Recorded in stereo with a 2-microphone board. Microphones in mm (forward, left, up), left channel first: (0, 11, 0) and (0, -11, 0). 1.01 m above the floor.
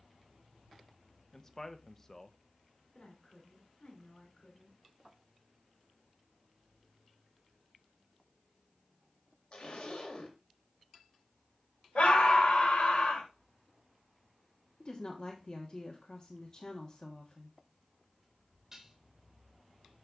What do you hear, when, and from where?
1.3 s a man speaking: 25° left (ahead or behind), 0.8 m
2.9 s a woman speaking: 50° left (ahead or behind), 3.5 m
9.5 s a zipper: 60° left (ahead or behind), 2.5 m
11.9 s a scream: 80° left, 3.5 m
14.8 s a woman speaking: 40° left (ahead or behind), 1.4 m
18.7 s dishes clattering: 20° right (ahead or behind), 2.5 m